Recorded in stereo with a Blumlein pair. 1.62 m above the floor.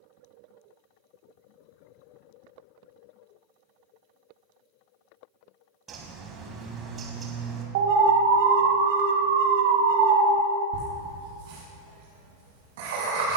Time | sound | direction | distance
5.9 | a bird | 25° right | 1.7 m
7.8 | an alarm | 50° right | 1.1 m
10.7 | laughter | 55° right | 2.5 m